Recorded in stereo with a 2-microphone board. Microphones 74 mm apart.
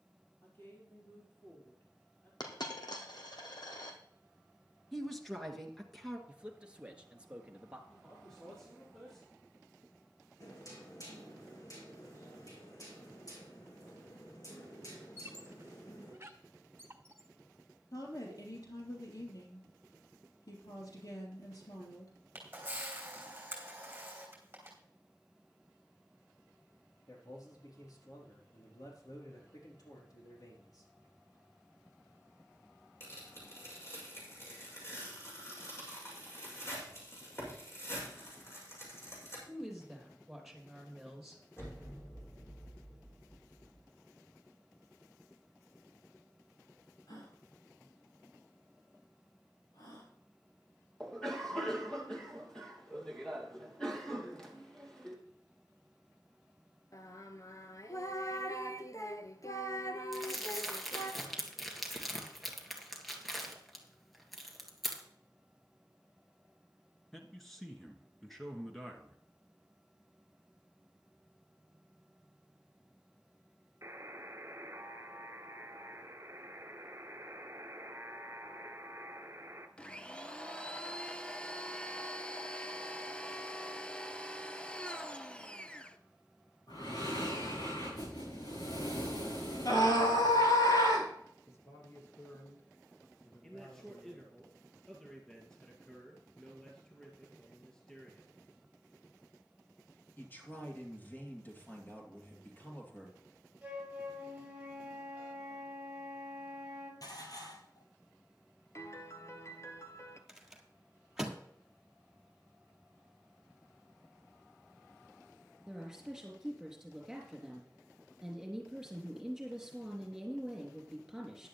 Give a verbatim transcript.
He was driving a car. He flipped a switch and spoke into the button. Come at any time of the evening. He paused again and smiled. Their pulses became stronger, and the blood flowed in a quickened torrent through their veins. Who is that watching our mills? Can't you see him and show him the diary? In that short interval, other events had occurred, no less terrific and mysterious. He tried in vain to find out what had become of her. There are special keepers to look after them, and any person who injured a swan in any way would be punished.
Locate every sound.
0.4 s a woman speaking: 30° left (ahead or behind), 5.5 m
2.4 s a dropped coin: 75° left (ahead or behind), 1.8 m
4.9 s a woman speaking: centre (ahead or behind), 1.8 m
6.3 s a man speaking: 15° right (ahead or behind), 1.5 m
7.9 s a man speaking: 5° left (ahead or behind), 5 m
10.4 s knocking: 55° left (ahead or behind), 4.5 m
15.2 s a squeak: 30° right (ahead or behind), 1.2 m
17.9 s a woman speaking: 60° left (ahead or behind), 3 m
22.4 s a camera shutter: 25° right (ahead or behind), 3 m
27.1 s a man speaking: 55° left (ahead or behind), 4 m
33.0 s tearing paper: 35° left (ahead or behind), 6 m
39.5 s a woman speaking: centre (ahead or behind), 3 m
41.6 s an explosion: 35° left (ahead or behind), 5.5 m
47.1 s a gasp: 65° left (ahead or behind), 6.5 m
51.0 s a cough: 10° left (ahead or behind), 3 m
56.9 s singing: 50° left (ahead or behind), 0.9 m
60.1 s crumpling: centre (ahead or behind), 1.7 m
67.1 s a man speaking: 5° left (ahead or behind), 1.3 m
73.8 s a buzzer: 40° right (ahead or behind), 1.2 m
79.8 s a blender: 15° left (ahead or behind), 0.7 m
86.7 s breathing: 80° left, 6.5 m
89.7 s a scream: 70° left (ahead or behind), 5 m
91.5 s a man speaking: 40° left (ahead or behind), 2.0 m
93.4 s a man speaking: 10° left (ahead or behind), 2 m
100.2 s a man speaking: 25° left (ahead or behind), 3 m
103.6 s a flute: 15° right (ahead or behind), 3.5 m
107.0 s dishes clattering: 55° left (ahead or behind), 1.6 m
108.8 s a piano: 40° left (ahead or behind), 0.9 m
110.3 s a rattle: 5° right (ahead or behind), 1.6 m
115.7 s a woman speaking: 5° right (ahead or behind), 3.5 m